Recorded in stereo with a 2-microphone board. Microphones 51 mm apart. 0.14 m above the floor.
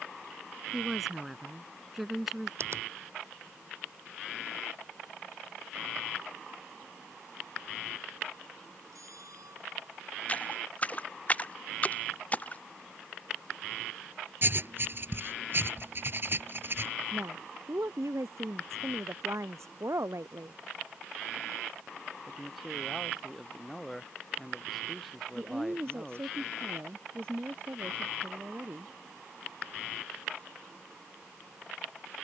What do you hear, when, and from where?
0.7 s a woman speaking: 5° right (ahead or behind)
2.6 s a finger snap: 60° right (ahead or behind)
8.9 s a bell: 85° right
10.3 s footsteps: 30° left (ahead or behind)
14.4 s writing: 45° right (ahead or behind)
17.1 s a woman speaking: 70° right (ahead or behind)
22.3 s a man speaking: 5° left (ahead or behind)
25.3 s a woman speaking: 55° right (ahead or behind)